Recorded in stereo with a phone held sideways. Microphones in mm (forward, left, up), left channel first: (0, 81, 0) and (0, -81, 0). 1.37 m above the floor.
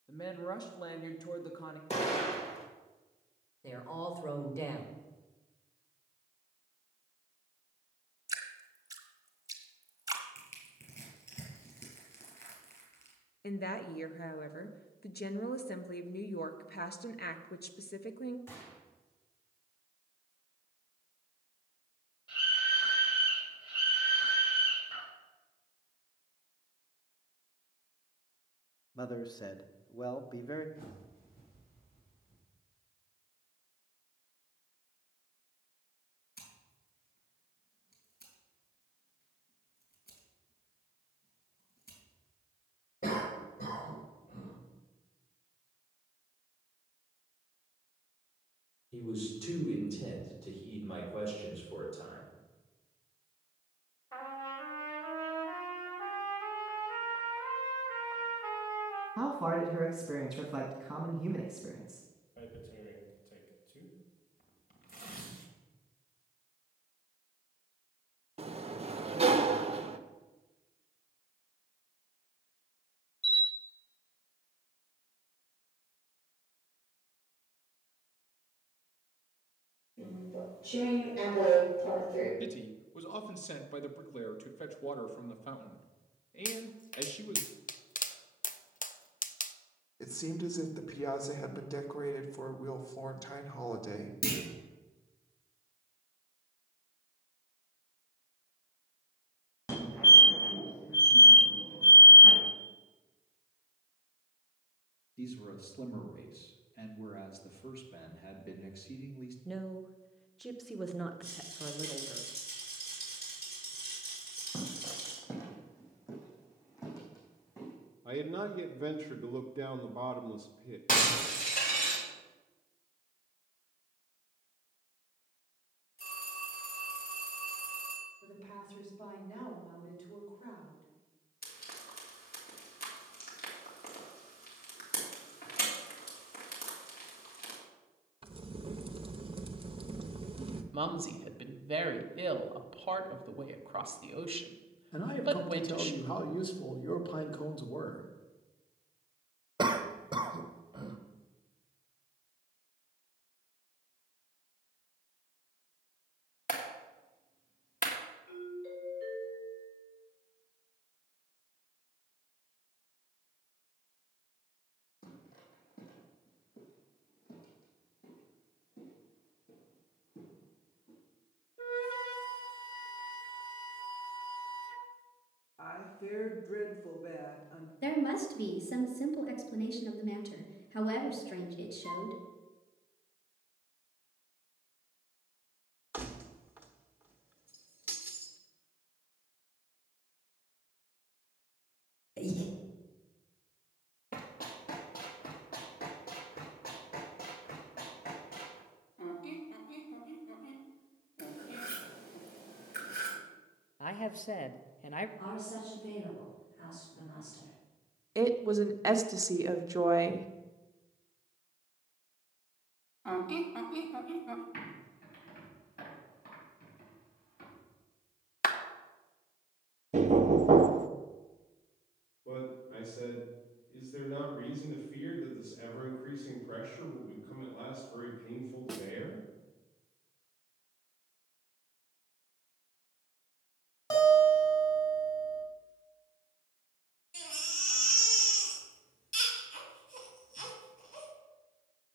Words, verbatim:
The men rushed Lanyard toward the conning... They are all thrown down. In that year, however, the General Assembly of New York passed an act which specifically... Mother said, well, be very... He was too intent to heed my questions for a time. How far did her experience reflect common human experience? Hypotonic, take two. Chewing apple part three. Kitty was often sent by the bricklayer to fetch water from the fountain, and as she was... It seemed as if the piazza had been decorated for a real Florentine holiday. These were a slimmer race, and whereas the first band had been exceedingly... No, Gypsy was not the pet for a little girl. I had not yet ventured to look down the bottomless pit. The passers-by now amounted to a crowd. Mumsy had been very ill a part of the way across the ocean. And I have but come to tell you how useful your pine cones were. I fared dreadful bad. There must be some simple explanation of the matter, however strange it showed. I have said, and I... Are such available? Asked the master. It was an ecstasy of joy. But, I said, is there not reason to fear that this ever-increasing pressure will become at last very painful to bear?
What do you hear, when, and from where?
0.1 s a woman speaking: 25° left (ahead or behind), 1.0 m
1.9 s an explosion: 40° left (ahead or behind), 1.9 m
3.6 s a man speaking: 15° left (ahead or behind), 1.6 m
8.3 s dripping: 20° right (ahead or behind), 1.4 m
10.3 s crushing: 15° left (ahead or behind), 4.5 m
13.4 s a woman speaking: 80° left, 0.8 m
18.5 s a gunshot: 15° left (ahead or behind), 3 m
22.3 s a scream: 30° left (ahead or behind), 5.5 m
28.9 s a man speaking: 25° left (ahead or behind), 0.7 m
30.8 s a bird: 65° left (ahead or behind), 5 m
36.4 s scissors: 75° left (ahead or behind), 3.5 m
43.0 s a cough: 65° left (ahead or behind), 4.5 m
48.9 s a man speaking: 40° left (ahead or behind), 4.5 m
54.1 s a trumpet: 25° left (ahead or behind), 3 m
59.2 s a man speaking: 5° right (ahead or behind), 1.5 m
62.4 s tearing paper: 65° left (ahead or behind), 2 m
68.4 s a sliding door: 40° right (ahead or behind), 0.6 m
73.2 s a camera shutter: 45° left (ahead or behind), 3.5 m
80.0 s chewing: 70° left (ahead or behind), 6.5 m
82.4 s a man speaking: 45° left (ahead or behind), 1.3 m
86.5 s a pop: 55° left (ahead or behind), 0.5 m
90.0 s a woman speaking: 20° left (ahead or behind), 1.3 m
94.2 s a clunk: 70° left (ahead or behind), 2.5 m
99.7 s a fire alarm: 20° left (ahead or behind), 4 m
105.2 s a man speaking: 75° left (ahead or behind), 2 m
109.5 s a woman speaking: centre (ahead or behind), 0.8 m
111.2 s a rattle: 80° left, 6.5 m
114.5 s footsteps: 15° left (ahead or behind), 2.5 m; by 117.7 s 20° left (ahead or behind), 5 m
118.0 s a man speaking: 30° right (ahead or behind), 0.7 m
120.9 s breaking glass: 55° left (ahead or behind), 3 m
126.0 s a phone ringing: 75° left (ahead or behind), 6.5 m
128.2 s a woman speaking: 50° left (ahead or behind), 4 m
131.4 s frying: 70° left (ahead or behind), 3 m
138.2 s a crack: 35° right (ahead or behind), 0.8 m
140.7 s a woman speaking: 35° right (ahead or behind), 1.0 m
144.9 s a man speaking: 30° left (ahead or behind), 1.3 m
149.6 s a cough: 30° right (ahead or behind), 1.2 m
156.5 s a clap: 50° left (ahead or behind), 2.0 m
158.3 s a doorbell: 80° left, 5.5 m
165.0 s footsteps: 60° left (ahead or behind), 3.5 m
171.6 s a flute: 30° left (ahead or behind), 1.2 m
175.6 s a woman speaking: 40° left (ahead or behind), 1.6 m
177.8 s a woman speaking: 80° left, 2.5 m
181.8 s a flute: 50° left (ahead or behind), 1.7 m
185.9 s keys jangling: 10° right (ahead or behind), 1.1 m
192.2 s breathing: 60° left (ahead or behind), 2.5 m
194.1 s running footsteps: 60° left (ahead or behind), 3 m; by 198.6 s 65° left (ahead or behind), 6 m
199.0 s a squeak: 60° left (ahead or behind), 2.5 m
201.2 s cutlery clinking: 75° left (ahead or behind), 3.5 m
203.8 s a man speaking: 50° left (ahead or behind), 0.6 m
205.2 s a woman speaking: 90° left, 3.5 m
208.2 s a woman speaking: 20° right (ahead or behind), 0.8 m
213.1 s a squeak: 5° left (ahead or behind), 1.6 m
214.5 s typing on a keyboard: 70° left (ahead or behind), 5.5 m
218.4 s a clap: 60° left (ahead or behind), 0.9 m
219.9 s knocking: 45° right (ahead or behind), 0.5 m
222.2 s a man speaking: 75° left (ahead or behind), 4.5 m
228.7 s a snare drum: centre (ahead or behind), 0.8 m
233.9 s a guitar: 25° left (ahead or behind), 3.5 m
237.1 s a baby crying: 55° left (ahead or behind), 3.5 m